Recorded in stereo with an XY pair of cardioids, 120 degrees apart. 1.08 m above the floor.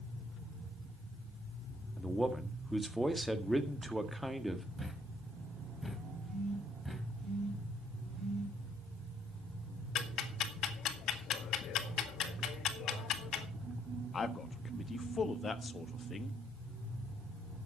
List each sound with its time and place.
2.0 s a man speaking: 5° right, 1.7 m
4.8 s a thud: straight ahead, 2.5 m
6.2 s a phone buzzing: 30° right, 6.5 m
9.9 s ticking: 60° left, 1.9 m
14.1 s a man speaking: 35° left, 1.2 m